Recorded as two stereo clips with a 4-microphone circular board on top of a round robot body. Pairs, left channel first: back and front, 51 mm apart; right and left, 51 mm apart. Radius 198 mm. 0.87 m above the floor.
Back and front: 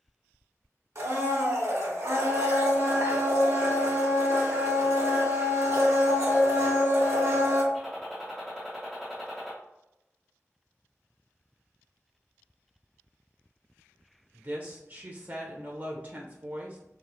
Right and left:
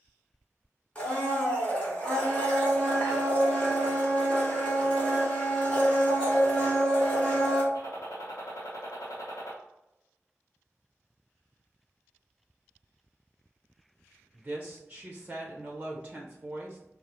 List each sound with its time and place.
0.9 s a blender: 20° right, 1.3 m
7.7 s a gunshot: 90° right, 0.6 m
14.3 s a woman speaking: 30° left, 0.9 m